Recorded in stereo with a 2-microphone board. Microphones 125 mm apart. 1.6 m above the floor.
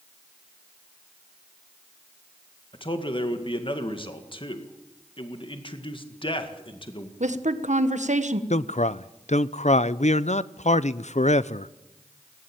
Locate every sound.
2.7 s a man speaking: 40° left (ahead or behind), 2.0 m
7.2 s a woman speaking: 70° right (ahead or behind), 1.5 m
8.5 s a man speaking: 65° left (ahead or behind), 0.6 m